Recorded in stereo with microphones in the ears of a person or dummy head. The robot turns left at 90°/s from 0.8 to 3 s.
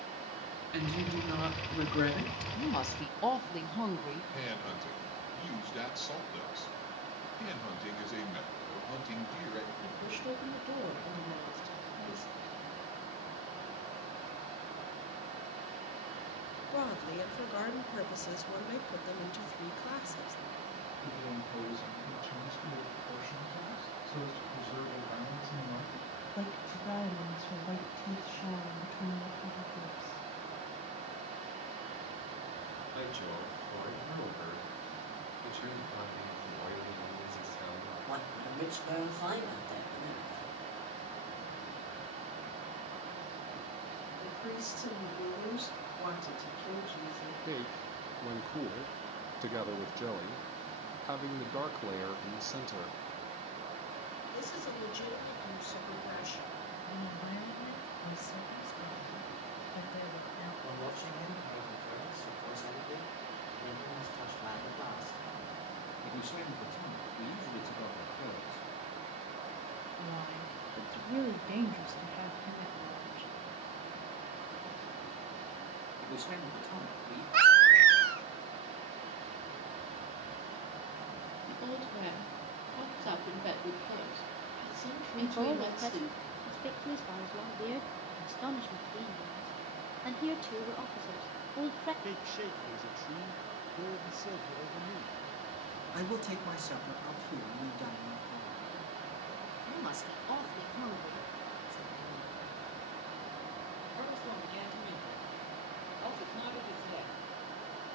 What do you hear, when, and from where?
0.7 s a woman speaking: 115° right, 1.7 m; by 2.5 s 95° left, 1.7 m
2.5 s a woman speaking: 40° left, 0.6 m; by 4.2 s straight ahead, 0.6 m
4.3 s a man speaking: centre (ahead or behind), 2.0 m
9.8 s a woman speaking: 50° right (ahead or behind), 1.7 m
16.7 s a woman speaking: 55° left (ahead or behind), 0.9 m
21.0 s a man speaking: 55° right (ahead or behind), 6 m
26.4 s a woman speaking: 5° left (ahead or behind), 1.0 m
32.9 s a man speaking: 75° right (ahead or behind), 3 m
38.1 s a man speaking: 75° right (ahead or behind), 7 m
44.2 s a woman speaking: 65° right (ahead or behind), 7.5 m
47.5 s a man speaking: 20° right (ahead or behind), 0.5 m
54.3 s a woman speaking: 60° left (ahead or behind), 2 m
56.9 s a woman speaking: 65° left (ahead or behind), 1.1 m
60.6 s a man speaking: 5° right (ahead or behind), 4 m
66.0 s a man speaking: 40° left (ahead or behind), 1.6 m
70.0 s a woman speaking: 50° right (ahead or behind), 1.0 m
76.0 s a man speaking: 60° right (ahead or behind), 1.9 m
77.3 s a baby crying: 50° right (ahead or behind), 0.8 m
81.5 s a woman speaking: 40° right (ahead or behind), 3 m
85.1 s a woman speaking: 10° right (ahead or behind), 0.8 m
92.0 s a man speaking: 40° right (ahead or behind), 0.6 m
95.9 s a man speaking: 70° right (ahead or behind), 1.9 m
99.7 s a woman speaking: 70° right (ahead or behind), 1.3 m
103.9 s a man speaking: 30° right (ahead or behind), 3 m